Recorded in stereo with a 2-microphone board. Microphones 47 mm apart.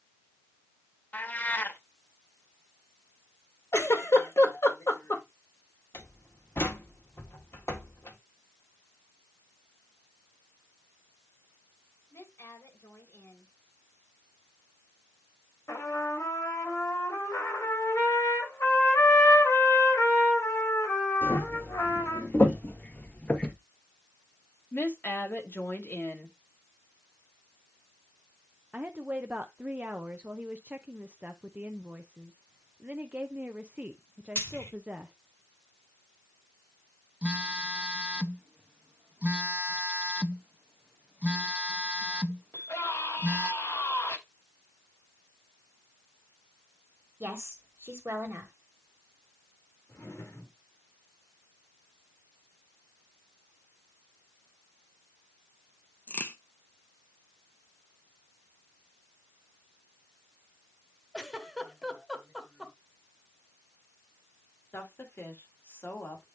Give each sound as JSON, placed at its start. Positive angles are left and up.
{"t": 1.1, "sound": "a cat meowing", "side_deg": 40, "distance_m": 1.0}
{"t": 3.7, "sound": "a giggle", "side_deg": 70, "distance_m": 2.0}
{"t": 5.9, "sound": "a door slam", "side_deg": 55, "distance_m": 1.8}
{"t": 12.1, "sound": "a woman speaking", "side_deg": 55, "distance_m": 6.0}
{"t": 15.7, "sound": "a trumpet", "side_deg": 80, "distance_m": 2.5}
{"t": 21.2, "sound": "footsteps", "side_deg": 45, "distance_m": 3.5}
{"t": 24.7, "sound": "a woman speaking", "side_deg": 40, "distance_m": 2.0}
{"t": 28.7, "sound": "a woman speaking", "side_deg": -30, "distance_m": 0.6}
{"t": 34.4, "sound": "frying", "side_deg": 50, "distance_m": 5.5}
{"t": 37.2, "sound": "a phone buzzing", "side_deg": -25, "distance_m": 0.6}
{"t": 42.5, "sound": "a scream", "side_deg": 50, "distance_m": 5.0}
{"t": 47.2, "sound": "a woman speaking", "side_deg": -55, "distance_m": 1.9}
{"t": 49.9, "sound": "a drawer", "side_deg": 60, "distance_m": 4.0}
{"t": 56.1, "sound": "a crack", "side_deg": 40, "distance_m": 1.1}
{"t": 61.1, "sound": "a giggle", "side_deg": 0, "distance_m": 1.8}
{"t": 64.7, "sound": "a woman speaking", "side_deg": 50, "distance_m": 3.0}